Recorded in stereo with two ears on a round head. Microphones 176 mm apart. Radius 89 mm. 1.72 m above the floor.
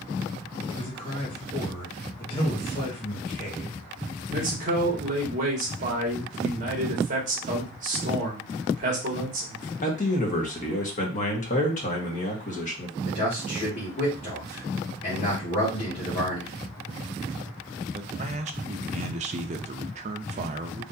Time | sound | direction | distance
0.8 | a man speaking | 25° left (ahead or behind) | 1.7 m
4.3 | a man speaking | 40° right (ahead or behind) | 1.8 m
9.8 | a man speaking | 40° left (ahead or behind) | 1.3 m
13.1 | a man speaking | 30° left (ahead or behind) | 1.9 m
17.9 | a man speaking | 35° right (ahead or behind) | 0.7 m